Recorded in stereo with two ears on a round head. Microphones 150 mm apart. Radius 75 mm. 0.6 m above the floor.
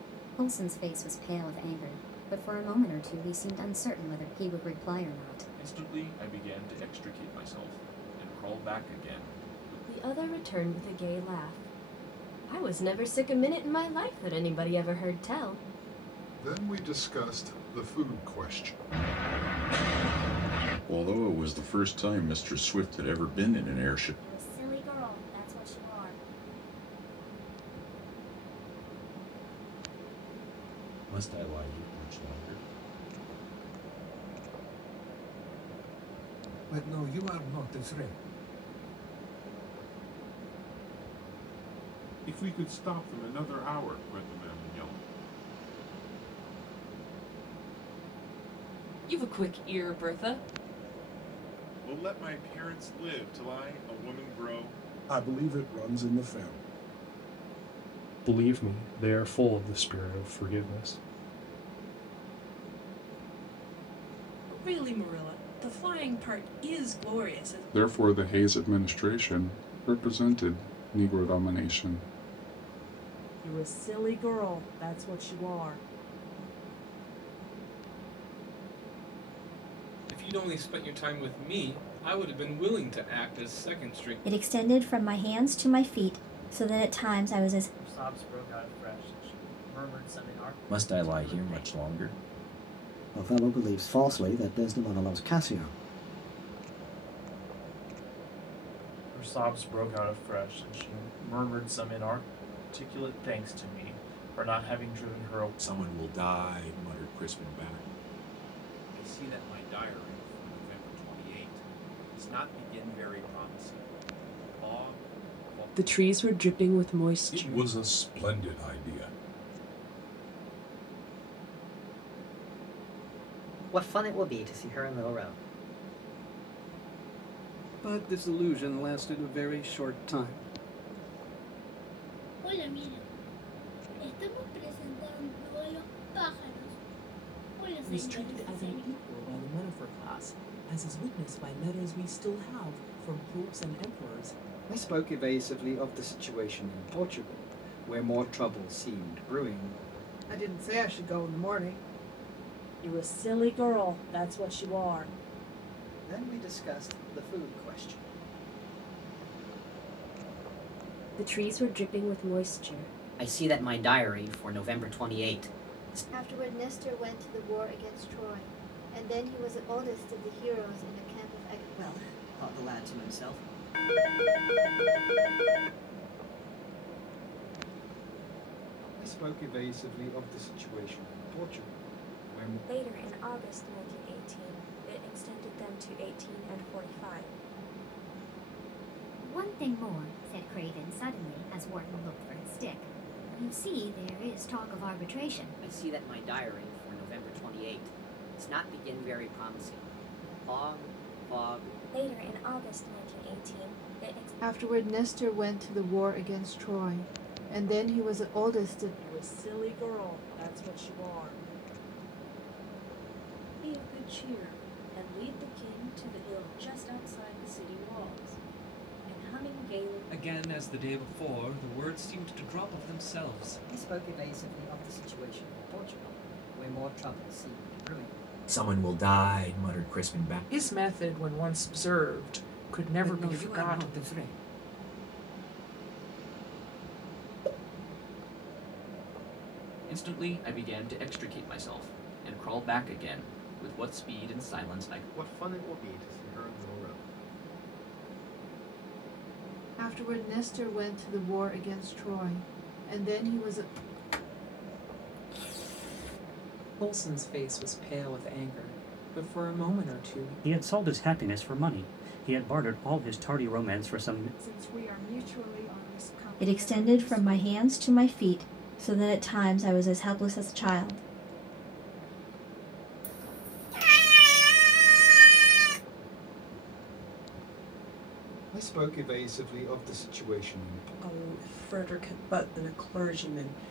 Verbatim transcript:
Coulson's face was pale with anger, but for a moment or two he seemed uncertain whether he would reply or not. Instantly, I began to extricate myself, and crawl back again. The other returned with a gay laugh. I was never sick a minute in my life that anybody ever heard tell. Then we discussed the food question. Although it was the first time Mistress Swift had ever been in an airship. A silly girl, that's what you are. Must I lie you much longer? But no, you are not afraid. If we could stop them another hour, went the man yelled. You've a quick ear, Bertha. We'll let my parents live till I, a woman, grow. I believe it runs in the family. Believe me, they are full of the spirit of forgiveness. Really, Marilla, the flying part is glorious. Therefore, the Hayes administration represented Negro domination. You're a silly girl, that's what you are. If you'd only spent your time with me, I would have been willing to act as second string. It extended from my hands to my feet, so that at times I was as... Her sobs broke out afresh, and she murmured something artful. Must I lie here much longer? Othello believes falsely that Desdemona loves Cassio. Her sobs broke out afresh, and she murmured some inarticulate thanks to me for not having driven her away. Someone will die, muttered Crispin back. I see that my diary for November twenty-eighth does not begin very promising. Law, the trees were dripping with moisture. It was a splendid idea. What fun it will be to see her in Little Row. But this illusion lasted a very short time. Hola, mira. Estamos presentando a los pájaros. Hola, señor. Was treated as an equal by the Metaphor class, as is witnessed by letters we still have from popes and emperors. I spoke evasively of the situation in Portugal, where more trouble seemed brewing. I didn't say I should go in the morning. You're a silly girl, that's what you are. Then we discussed the food question. The trees were dripping with moisture. I see that my diary for November twenty-eighth. Afterward, Nestor went to the war against Troy, and then he was the oldest of the heroes in the camp of Ag- Well, thought the lad to himself. I spoke evasively of the situation in Portugal. Later, in August nineteen eighteen, it extended them to eighteen and forty-five. One thing more, said Craven suddenly, as Wharton looked for his stick. You see, there is talk of arbitration. I see that my diary for November twenty-eighth does not begin very promising. Fog, fog. Later, in August nineteen eighteen, it ex- Afterward, Nestor went to the war against Troy, and then he was the oldest of... You're a silly girl, that's what you are. Be of good cheer, and lead the king to the hill just outside the city walls. And humming gaily... Again, as the day before, the words seemed to drop of themselves. I spoke evasively of the situation in Portugal, where more trouble seemed brewing. Someone will die, muttered Crispin back. His method, when once observed, could never but be no, forgotten. Instantly, I began to extricate myself, and crawl back again. With what speed and silence I... What fun it will be to see her in Little Row. Afterward, Nestor went to the war against Troy, and then he was a... Coulson's face was pale with anger, but for a moment or two... He had sold his happiness for money. He had bartered all his tardy romance for some... Since we are mutually on this... It extended from my hands to my feet, so that at times I was as helpless as a child. I spoke evasively of the situation. Oh, if Frederick had but been a clergyman,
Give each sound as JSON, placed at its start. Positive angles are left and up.
{"t": 0.4, "sound": "a woman speaking", "side_deg": 20, "distance_m": 0.6}
{"t": 5.6, "sound": "a man speaking", "side_deg": -20, "distance_m": 0.9}
{"t": 9.9, "sound": "a woman speaking", "side_deg": 25, "distance_m": 0.7}
{"t": 16.4, "sound": "a man speaking", "side_deg": 0, "distance_m": 2.0}
{"t": 18.9, "sound": "an explosion", "side_deg": 10, "distance_m": 0.9}
{"t": 20.9, "sound": "a man speaking", "side_deg": -25, "distance_m": 1.1}
{"t": 24.2, "sound": "a woman speaking", "side_deg": -40, "distance_m": 1.7}
{"t": 31.1, "sound": "a man speaking", "side_deg": -30, "distance_m": 1.0}
{"t": 36.7, "sound": "a man speaking", "side_deg": -25, "distance_m": 1.7}
{"t": 42.3, "sound": "a man speaking", "side_deg": 10, "distance_m": 1.0}
{"t": 49.1, "sound": "a woman speaking", "side_deg": 5, "distance_m": 1.8}
{"t": 51.9, "sound": "a man speaking", "side_deg": 0, "distance_m": 1.0}
{"t": 55.1, "sound": "a man speaking", "side_deg": -20, "distance_m": 0.6}
{"t": 58.3, "sound": "a man speaking", "side_deg": 35, "distance_m": 0.7}
{"t": 64.5, "sound": "a woman speaking", "side_deg": -50, "distance_m": 1.3}
{"t": 67.7, "sound": "a man speaking", "side_deg": 35, "distance_m": 0.7}
{"t": 73.4, "sound": "a woman speaking", "side_deg": 15, "distance_m": 0.6}
{"t": 80.1, "sound": "a man speaking", "side_deg": -45, "distance_m": 1.3}
{"t": 84.2, "sound": "a woman speaking", "side_deg": -10, "distance_m": 0.7}
{"t": 87.8, "sound": "a man speaking", "side_deg": 15, "distance_m": 1.4}
{"t": 90.7, "sound": "a man speaking", "side_deg": -25, "distance_m": 0.6}
{"t": 93.2, "sound": "a man speaking", "side_deg": 20, "distance_m": 0.5}
{"t": 99.2, "sound": "a man speaking", "side_deg": 15, "distance_m": 1.5}
{"t": 105.6, "sound": "a man speaking", "side_deg": -35, "distance_m": 0.8}
{"t": 109.0, "sound": "a man speaking", "side_deg": -50, "distance_m": 1.3}
{"t": 115.8, "sound": "a woman speaking", "side_deg": -30, "distance_m": 0.7}
{"t": 117.3, "sound": "a man speaking", "side_deg": 20, "distance_m": 1.2}
{"t": 123.7, "sound": "a man speaking", "side_deg": 5, "distance_m": 1.3}
{"t": 127.8, "sound": "a man speaking", "side_deg": 15, "distance_m": 0.7}
{"t": 132.4, "sound": "a child speaking", "side_deg": 45, "distance_m": 0.9}
{"t": 137.9, "sound": "a woman speaking", "side_deg": 0, "distance_m": 0.7}
{"t": 144.7, "sound": "a man speaking", "side_deg": 10, "distance_m": 1.0}
{"t": 150.3, "sound": "a woman speaking", "side_deg": -15, "distance_m": 1.5}
{"t": 152.8, "sound": "a woman speaking", "side_deg": 25, "distance_m": 1.4}
{"t": 156.0, "sound": "a man speaking", "side_deg": 5, "distance_m": 1.3}
{"t": 161.2, "sound": "a woman speaking", "side_deg": 15, "distance_m": 0.7}
{"t": 163.2, "sound": "a man speaking", "side_deg": 5, "distance_m": 1.5}
{"t": 166.1, "sound": "a woman speaking", "side_deg": -40, "distance_m": 1.3}
{"t": 171.8, "sound": "a man speaking", "side_deg": -45, "distance_m": 1.7}
{"t": 173.7, "sound": "a phone ringing", "side_deg": 50, "distance_m": 0.6}
{"t": 179.0, "sound": "a man speaking", "side_deg": -5, "distance_m": 1.3}
{"t": 182.7, "sound": "a woman speaking", "side_deg": -5, "distance_m": 1.8}
{"t": 189.2, "sound": "a woman speaking", "side_deg": 10, "distance_m": 0.6}
{"t": 195.6, "sound": "a man speaking", "side_deg": -50, "distance_m": 1.0}
{"t": 201.9, "sound": "a woman speaking", "side_deg": -35, "distance_m": 2.0}
{"t": 204.4, "sound": "a woman speaking", "side_deg": -20, "distance_m": 0.6}
{"t": 209.0, "sound": "a woman speaking", "side_deg": 0, "distance_m": 1.4}
{"t": 213.6, "sound": "a woman speaking", "side_deg": -30, "distance_m": 1.4}
{"t": 220.1, "sound": "a man speaking", "side_deg": 45, "distance_m": 0.9}
{"t": 223.7, "sound": "a man speaking", "side_deg": -25, "distance_m": 1.4}
{"t": 228.5, "sound": "a man speaking", "side_deg": 15, "distance_m": 0.7}
{"t": 230.5, "sound": "a woman speaking", "side_deg": 0, "distance_m": 1.1}
{"t": 233.0, "sound": "a man speaking", "side_deg": -10, "distance_m": 1.1}
{"t": 237.4, "sound": "a pop", "side_deg": -40, "distance_m": 2.0}
{"t": 239.9, "sound": "a man speaking", "side_deg": 0, "distance_m": 1.5}
{"t": 245.2, "sound": "a man speaking", "side_deg": 10, "distance_m": 1.7}
{"t": 249.8, "sound": "a woman speaking", "side_deg": -15, "distance_m": 1.4}
{"t": 253.8, "sound": "a sliding door", "side_deg": 35, "distance_m": 0.6}
{"t": 256.8, "sound": "a woman speaking", "side_deg": 5, "distance_m": 1.2}
{"t": 260.4, "sound": "a man speaking", "side_deg": -20, "distance_m": 0.6}
{"t": 264.4, "sound": "a woman speaking", "side_deg": -40, "distance_m": 1.8}
{"t": 266.4, "sound": "a woman speaking", "side_deg": 5, "distance_m": 0.6}
{"t": 273.0, "sound": "a cat meowing", "side_deg": -40, "distance_m": 1.2}
{"t": 278.5, "sound": "a man speaking", "side_deg": -30, "distance_m": 1.8}
{"t": 281.0, "sound": "a woman speaking", "side_deg": 10, "distance_m": 1.6}